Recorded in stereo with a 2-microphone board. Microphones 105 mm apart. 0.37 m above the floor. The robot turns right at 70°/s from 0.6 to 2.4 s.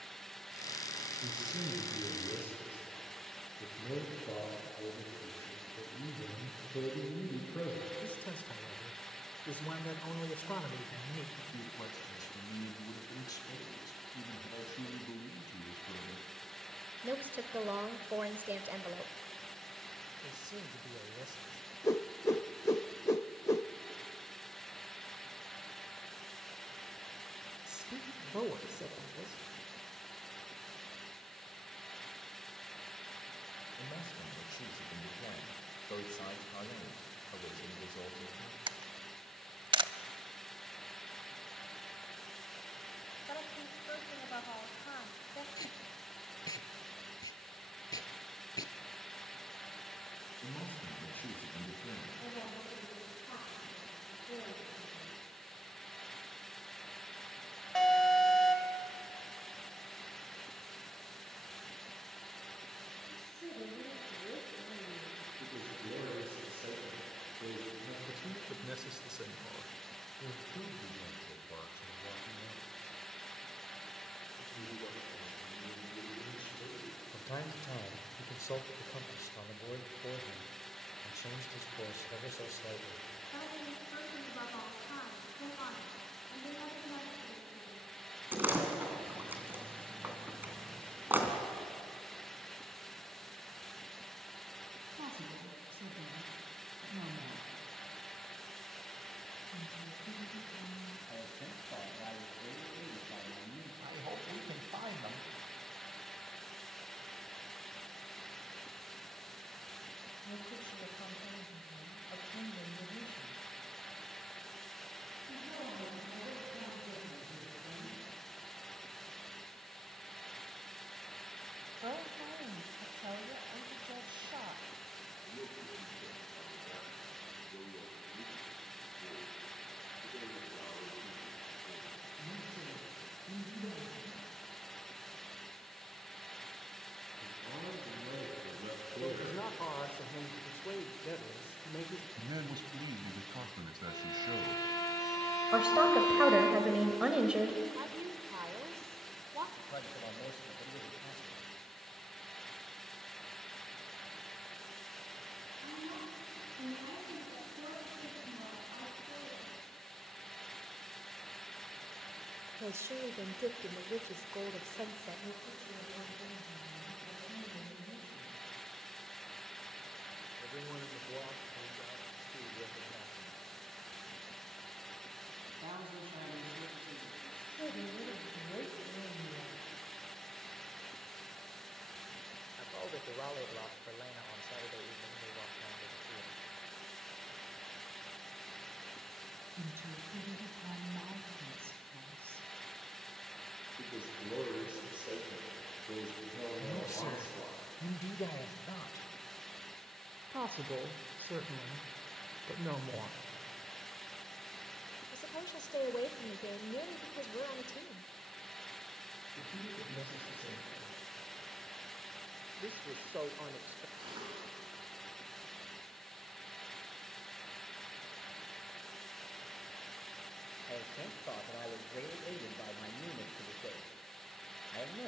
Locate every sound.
1.2 s a man speaking: 60° right, 6 m; by 7.9 s 20° left, 6 m
8.0 s a man speaking: 15° left (ahead or behind), 1.4 m
11.4 s a man speaking: 40° left (ahead or behind), 2.5 m
17.0 s a woman speaking: 20° right (ahead or behind), 1.0 m
20.2 s a man speaking: 45° right (ahead or behind), 1.1 m
21.8 s a whoosh: 30° left (ahead or behind), 0.5 m
27.7 s a woman speaking: 10° right (ahead or behind), 1.4 m
33.8 s a man speaking: 40° left (ahead or behind), 1.9 m
38.7 s a camera shutter: 50° right (ahead or behind), 0.6 m
43.3 s a woman speaking: 30° left (ahead or behind), 1.5 m
45.6 s tape being pulled: 40° left (ahead or behind), 1.0 m
50.4 s a man speaking: 15° left (ahead or behind), 3.5 m
52.2 s a woman speaking: 20° left (ahead or behind), 9.5 m
57.8 s an alarm: 5° left (ahead or behind), 2.0 m
63.1 s a woman speaking: 5° left (ahead or behind), 5.5 m
65.4 s a man speaking: 60° right (ahead or behind), 5.5 m
68.0 s a man speaking: 5° right (ahead or behind), 1.6 m
70.2 s a man speaking: 25° left (ahead or behind), 1.9 m
74.4 s a man speaking: 55° left (ahead or behind), 8.5 m
77.1 s a man speaking: 30° left (ahead or behind), 1.7 m
83.3 s a woman speaking: 30° left (ahead or behind), 5 m
88.3 s a door slam: 20° right (ahead or behind), 2.5 m
95.0 s a woman speaking: 70° right (ahead or behind), 2.5 m
99.5 s a woman speaking: 65° left (ahead or behind), 2.5 m
101.1 s a man speaking: 15° left (ahead or behind), 2 m
103.8 s a man speaking: 50° right (ahead or behind), 2 m
110.2 s a woman speaking: 50° left (ahead or behind), 1.8 m
115.3 s a man speaking: 65° right (ahead or behind), 8.5 m
121.8 s a woman speaking: 50° right (ahead or behind), 1.6 m
125.2 s a man speaking: 10° left (ahead or behind), 8.5 m
132.2 s a man speaking: 10° right (ahead or behind), 5 m
137.2 s a man speaking: 65° right (ahead or behind), 4 m
139.0 s a man speaking: 20° left (ahead or behind), 1.4 m
142.2 s a man speaking: 45° right (ahead or behind), 1.6 m
143.9 s a violin: 35° left (ahead or behind), 2.5 m
145.5 s a woman speaking: 10° right (ahead or behind), 1.9 m
147.8 s a woman speaking: 30° right (ahead or behind), 1.4 m
149.6 s a man speaking: 45° left (ahead or behind), 2 m
155.6 s a woman speaking: 60° right (ahead or behind), 5.5 m
162.6 s a woman speaking: 30° right (ahead or behind), 1.1 m
165.2 s a woman speaking: 10° left (ahead or behind), 10 m
170.4 s a man speaking: 5° right (ahead or behind), 1.5 m
175.5 s a man speaking: 60° right (ahead or behind), 4 m
177.2 s a woman speaking: 20° left (ahead or behind), 2 m
182.6 s a man speaking: 5° left (ahead or behind), 1.1 m
189.6 s a woman speaking: 25° right (ahead or behind), 2 m
193.8 s a man speaking: 10° right (ahead or behind), 7 m
196.6 s a man speaking: 30° left (ahead or behind), 1.1 m
200.3 s a woman speaking: 20° right (ahead or behind), 1.0 m
205.1 s a woman speaking: 40° left (ahead or behind), 1.0 m
209.3 s a man speaking: 20° left (ahead or behind), 7 m
212.6 s a woman speaking: 20° right (ahead or behind), 0.9 m
214.0 s a cough: 55° right (ahead or behind), 1.9 m
220.7 s a man speaking: 20° left (ahead or behind), 1.1 m